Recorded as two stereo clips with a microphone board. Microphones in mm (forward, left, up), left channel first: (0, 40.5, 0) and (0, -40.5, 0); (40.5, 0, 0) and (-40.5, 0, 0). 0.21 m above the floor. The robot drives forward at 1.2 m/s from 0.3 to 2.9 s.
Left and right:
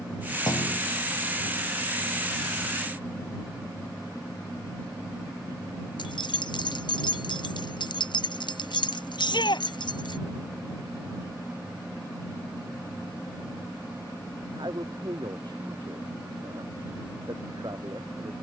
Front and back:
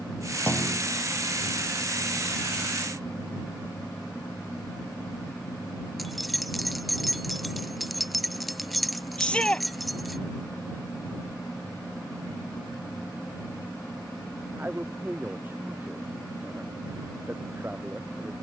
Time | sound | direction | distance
0.5 | a clunk | 65° left | ?
6.0 | keys jangling | 90° left | ?
9.2 | a shout | 75° left | ?
14.6 | a man speaking | 115° right | ?